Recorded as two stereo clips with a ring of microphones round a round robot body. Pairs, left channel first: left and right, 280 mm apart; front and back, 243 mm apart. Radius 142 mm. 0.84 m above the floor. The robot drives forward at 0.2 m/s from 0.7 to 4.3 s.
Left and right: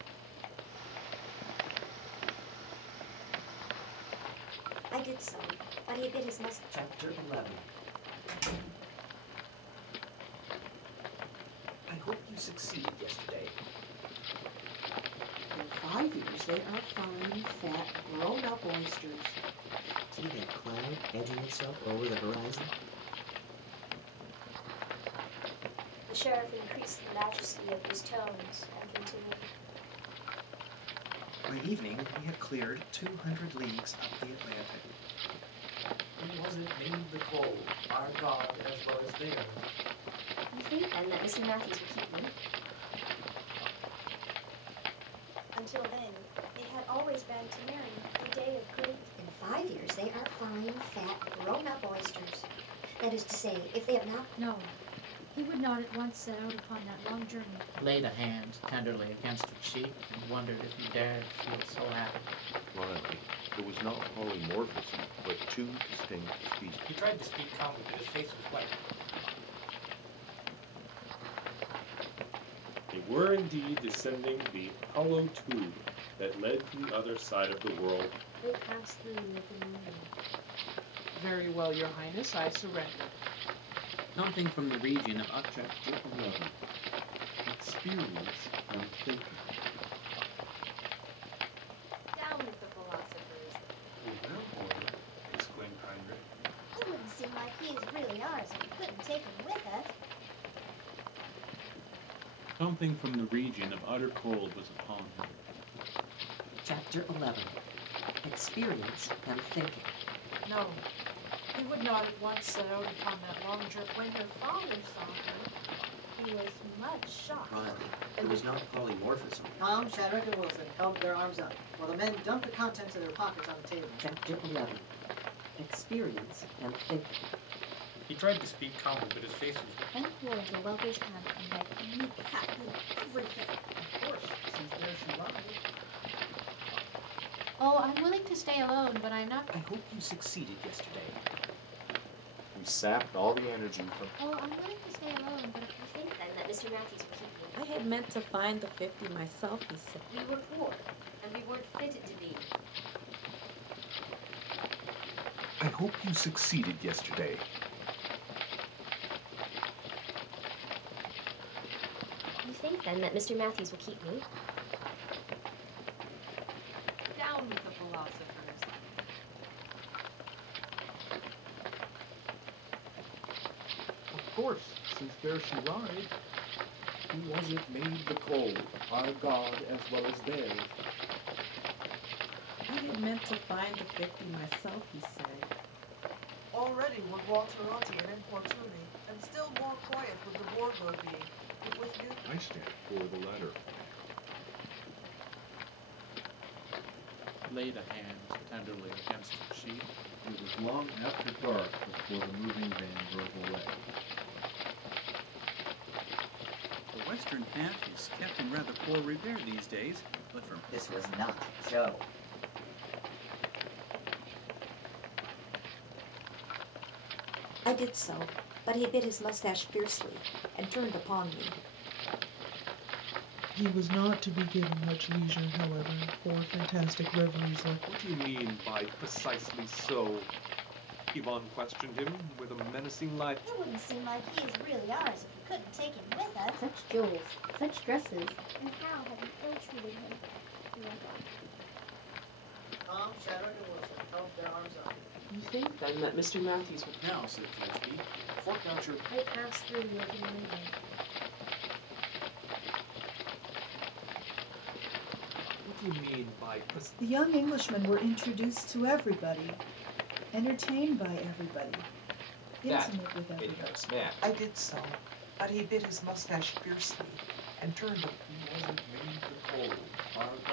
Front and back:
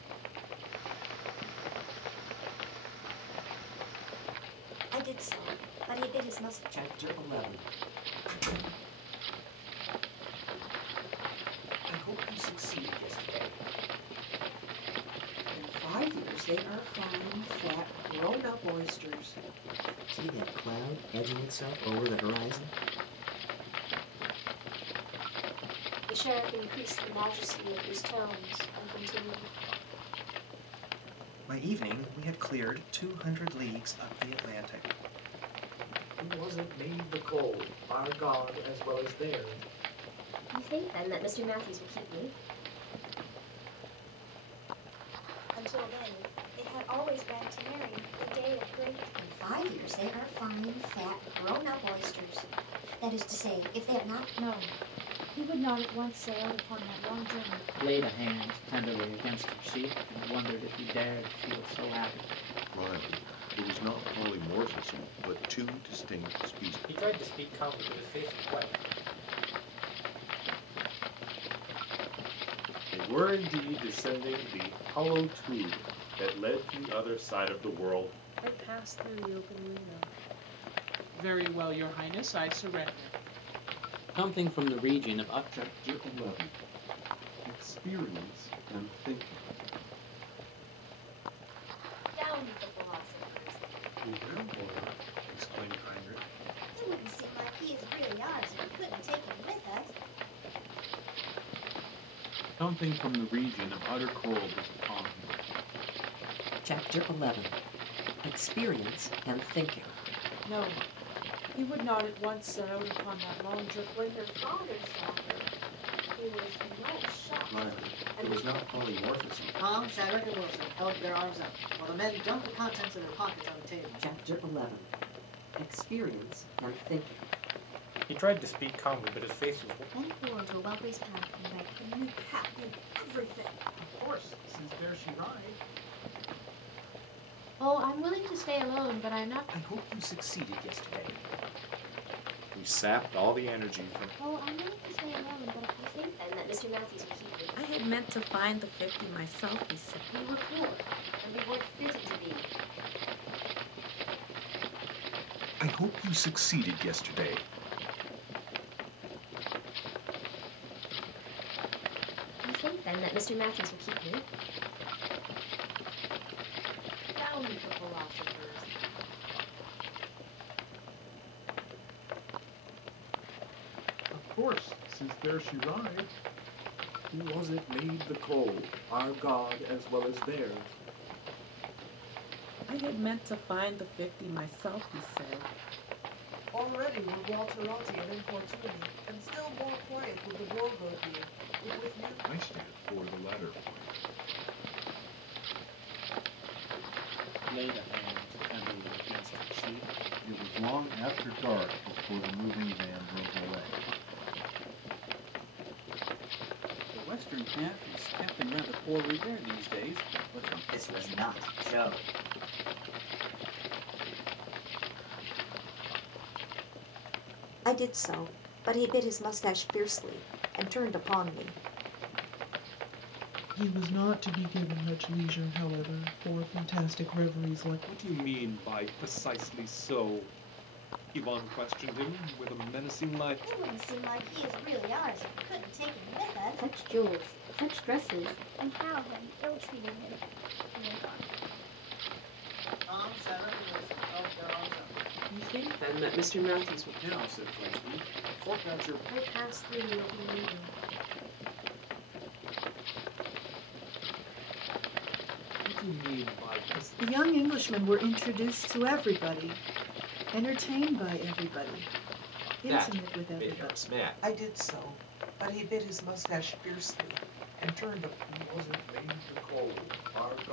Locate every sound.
4.9 s a woman speaking: 175° right, 2 m
6.7 s a man speaking: 170° right, 2.5 m
8.3 s a door slam: 140° right, 2.0 m
11.9 s a man speaking: 160° right, 2.5 m
15.6 s a woman speaking: 175° right, 1.9 m
20.1 s a man speaking: 60° left, 1.2 m
26.1 s a woman speaking: 150° right, 3 m
31.5 s a man speaking: 145° left, 1.2 m
36.2 s a man speaking: 150° right, 3 m
40.5 s a woman speaking: 125° right, 1.4 m
45.5 s a woman speaking: 145° right, 3 m
49.2 s a woman speaking: 160° right, 2.5 m
54.4 s a woman speaking: 125° right, 0.7 m
57.8 s a man speaking: 85° right, 1.2 m
62.7 s a man speaking: 5° left, 0.6 m
66.9 s a man speaking: 95° right, 2 m
72.9 s a man speaking: 105° right, 0.7 m
78.4 s a woman speaking: 155° left, 0.9 m
81.2 s a woman speaking: 170° left, 1.1 m
84.2 s a man speaking: 60° left, 0.6 m
85.5 s a man speaking: 110° right, 0.9 m
92.2 s a woman speaking: 170° right, 2 m
94.0 s a man speaking: 170° right, 2.5 m
96.8 s a woman speaking: straight behind, 1.8 m
102.6 s a man speaking: 80° right, 0.6 m
106.7 s a man speaking: 60° left, 0.8 m
110.5 s a woman speaking: 90° right, 1.4 m
113.9 s a woman speaking: 105° right, 2 m
117.5 s a man speaking: 115° right, 2 m
119.6 s a man speaking: 140° right, 2.5 m
124.0 s a man speaking: 175° right, 1.3 m
128.1 s a man speaking: 75° left, 0.9 m
129.9 s a woman speaking: 175° right, 1.0 m
131.8 s a woman speaking: 165° right, 1.7 m
133.8 s a man speaking: 160° left, 1.4 m
137.6 s a woman speaking: 95° right, 1.0 m
139.5 s a man speaking: 50° right, 0.7 m
142.6 s a man speaking: 165° left, 1.0 m
144.2 s a woman speaking: 115° right, 0.6 m
145.8 s a woman speaking: 155° right, 3 m
147.6 s a woman speaking: 20° right, 0.5 m
150.1 s a woman speaking: 150° right, 3 m
155.6 s a man speaking: 170° right, 0.5 m
162.4 s a woman speaking: 35° right, 0.8 m
167.2 s a woman speaking: 105° right, 1.4 m
174.1 s a man speaking: 10° right, 0.5 m
177.1 s a man speaking: 155° right, 0.9 m
182.7 s a woman speaking: 125° left, 0.6 m
186.5 s a woman speaking: 95° right, 1.6 m
192.3 s a man speaking: 45° right, 0.6 m
197.4 s a man speaking: straight behind, 0.8 m
200.2 s a man speaking: 110° left, 1.1 m
206.9 s a man speaking: 115° right, 0.6 m
210.7 s a man speaking: 165° left, 1.9 m
217.7 s a woman speaking: 50° left, 0.8 m
223.6 s a woman speaking: 45° right, 0.7 m
227.9 s a man speaking: 5° left, 0.5 m
233.4 s a woman speaking: 135° right, 2.5 m
236.6 s a woman speaking: 150° right, 1.1 m
238.6 s a woman speaking: 145° left, 0.6 m
242.9 s a man speaking: 150° right, 3 m
245.3 s a woman speaking: 160° left, 1.2 m
247.0 s a man speaking: 110° right, 1.2 m
249.1 s a woman speaking: 145° right, 3 m
255.7 s a man speaking: 65° right, 0.7 m
257.0 s a woman speaking: 110° left, 0.8 m
262.7 s a man speaking: 160° left, 1.4 m
264.2 s a woman speaking: 105° right, 2 m
268.3 s a man speaking: 140° right, 2.5 m